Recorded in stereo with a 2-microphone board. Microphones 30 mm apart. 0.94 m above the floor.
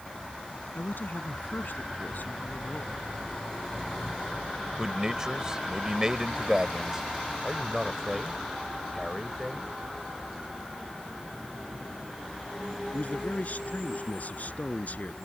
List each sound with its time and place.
0.8 s a woman speaking: 85° left
4.8 s a man speaking: 25° right (ahead or behind)
7.4 s a man speaking: 5° right (ahead or behind)
12.9 s a man speaking: 55° left (ahead or behind)